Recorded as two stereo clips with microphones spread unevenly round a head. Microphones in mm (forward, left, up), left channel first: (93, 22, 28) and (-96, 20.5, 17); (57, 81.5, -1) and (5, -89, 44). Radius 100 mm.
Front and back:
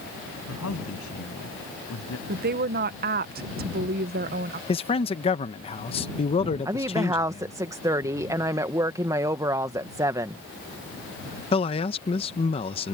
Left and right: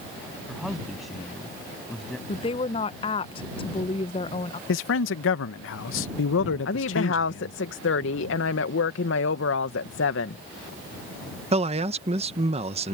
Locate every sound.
0.5 s a man speaking: 20° right; by 2.2 s 15° right
2.3 s a woman speaking: 140° left
4.7 s a man speaking: 60° left
6.7 s a woman speaking: 105° left
11.5 s a man speaking: 60° right